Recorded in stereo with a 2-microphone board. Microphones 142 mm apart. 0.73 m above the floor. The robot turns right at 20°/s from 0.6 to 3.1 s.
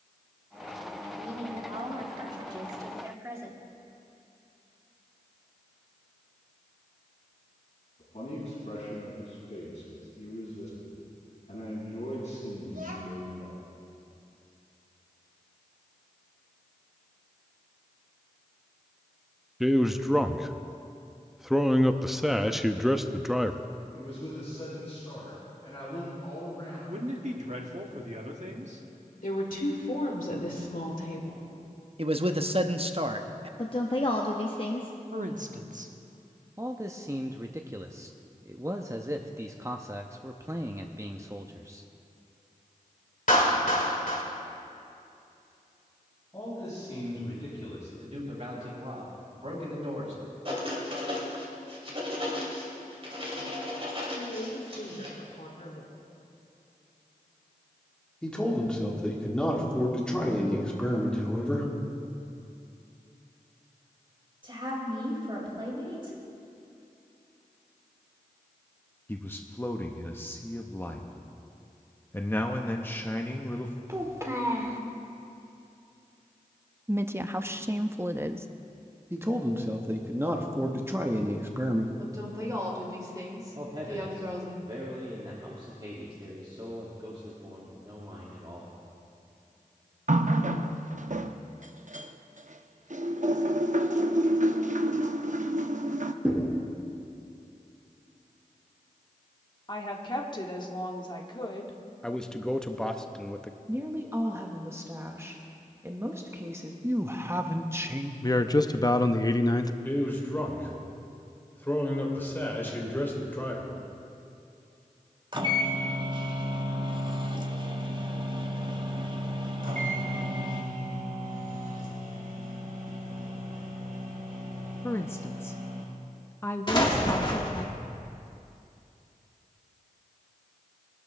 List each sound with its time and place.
1.2 s a woman speaking: 60° right, 1.9 m; by 3.6 s 20° right, 1.9 m
8.0 s a man speaking: 50° left (ahead or behind), 5 m
12.7 s a child speaking: 80° right, 2.5 m
19.6 s a man speaking: 5° right (ahead or behind), 0.5 m
23.9 s a man speaking: 20° left (ahead or behind), 5.5 m
26.9 s a man speaking: 55° right (ahead or behind), 1.6 m
29.2 s a woman speaking: 75° left (ahead or behind), 2.5 m
32.0 s a man speaking: 45° right (ahead or behind), 0.8 m
33.6 s a woman speaking: 40° left (ahead or behind), 0.8 m
35.1 s a woman speaking: 65° right (ahead or behind), 1.1 m
36.6 s a man speaking: 20° right (ahead or behind), 0.6 m
43.3 s a clap: 70° left (ahead or behind), 2.5 m
46.3 s a man speaking: 25° left (ahead or behind), 5 m
48.0 s a man speaking: 50° right (ahead or behind), 4.5 m
50.5 s writing: 40° right (ahead or behind), 3 m
54.2 s a woman speaking: 70° left (ahead or behind), 2 m
58.2 s a man speaking: 5° left (ahead or behind), 2 m
64.4 s a woman speaking: 35° right (ahead or behind), 4 m
69.1 s a man speaking: 15° left (ahead or behind), 0.7 m
73.9 s a child speaking: 20° right (ahead or behind), 1.6 m
76.9 s a woman speaking: 20° right (ahead or behind), 0.6 m
79.1 s a man speaking: 15° right (ahead or behind), 0.9 m
82.0 s a woman speaking: 25° right (ahead or behind), 3 m
83.5 s a man speaking: 30° right (ahead or behind), 1.7 m
90.1 s a running tap: 60° right (ahead or behind), 0.6 m
96.2 s a thud: 10° right (ahead or behind), 3 m
99.7 s a woman speaking: 30° left (ahead or behind), 1.4 m
102.0 s a man speaking: 5° left (ahead or behind), 0.6 m
103.7 s a woman speaking: 20° right (ahead or behind), 1.0 m
106.8 s a man speaking: 20° right (ahead or behind), 0.7 m
108.2 s a man speaking: 25° left (ahead or behind), 0.5 m
109.8 s a man speaking: 15° left (ahead or behind), 2.5 m
115.3 s a microwave: 35° right (ahead or behind), 0.9 m
119.6 s a microwave: 80° right, 3 m
124.8 s a woman speaking: 15° left (ahead or behind), 0.5 m
126.7 s an explosion: 30° left (ahead or behind), 1.5 m